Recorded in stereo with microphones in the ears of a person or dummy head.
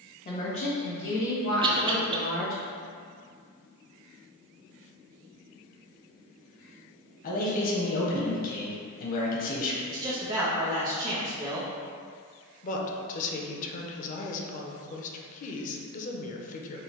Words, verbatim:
The merchant and Beauty walked toward the large. I lay facing the opening of the cave, and where I could see the sh- It's just about our last chance, Bill. But to take he turned his eyes upon the cloister keys, it is a mere figure.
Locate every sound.
0.2 s a woman speaking: 40° left (ahead or behind), 1.2 m; by 2.6 s 75° left (ahead or behind), 3 m
1.6 s a cough: 25° right (ahead or behind), 0.7 m
7.2 s a man speaking: 45° left (ahead or behind), 1.1 m
9.8 s a man speaking: 15° right (ahead or behind), 0.8 m
12.6 s a woman speaking: 40° left (ahead or behind), 0.7 m